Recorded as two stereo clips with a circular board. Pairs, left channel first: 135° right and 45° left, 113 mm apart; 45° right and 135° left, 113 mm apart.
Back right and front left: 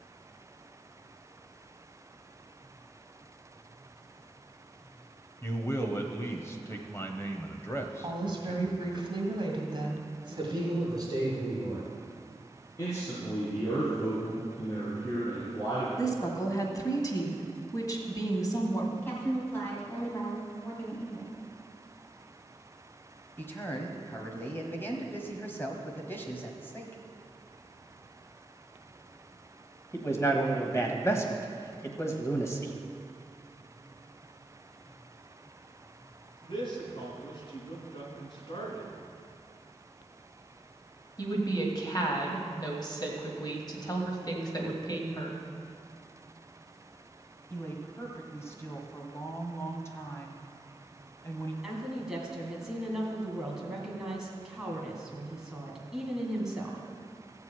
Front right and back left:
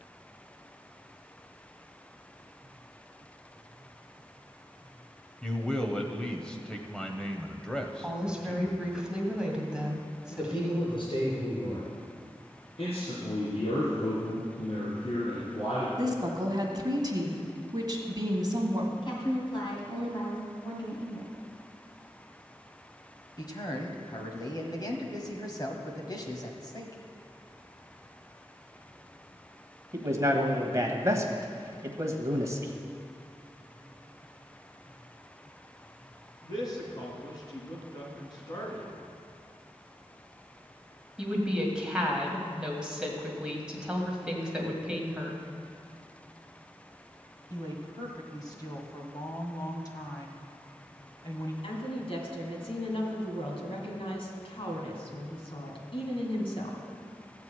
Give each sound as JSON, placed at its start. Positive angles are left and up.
{"t": 5.4, "sound": "a man speaking", "azimuth_deg": -120, "distance_m": 0.9}
{"t": 8.0, "sound": "a woman speaking", "azimuth_deg": 55, "distance_m": 1.8}
{"t": 10.3, "sound": "a man speaking", "azimuth_deg": -5, "distance_m": 3.0}
{"t": 12.8, "sound": "a man speaking", "azimuth_deg": -75, "distance_m": 3.0}
{"t": 16.0, "sound": "a woman speaking", "azimuth_deg": 175, "distance_m": 1.5}
{"t": 19.0, "sound": "a woman speaking", "azimuth_deg": -70, "distance_m": 2.0}
{"t": 23.4, "sound": "a man speaking", "azimuth_deg": -70, "distance_m": 1.4}
{"t": 29.9, "sound": "a man speaking", "azimuth_deg": 175, "distance_m": 1.3}
{"t": 36.4, "sound": "a man speaking", "azimuth_deg": -95, "distance_m": 3.0}
{"t": 41.2, "sound": "a woman speaking", "azimuth_deg": -150, "distance_m": 1.8}
{"t": 47.5, "sound": "a woman speaking", "azimuth_deg": -80, "distance_m": 1.7}
{"t": 51.6, "sound": "a woman speaking", "azimuth_deg": -40, "distance_m": 2.0}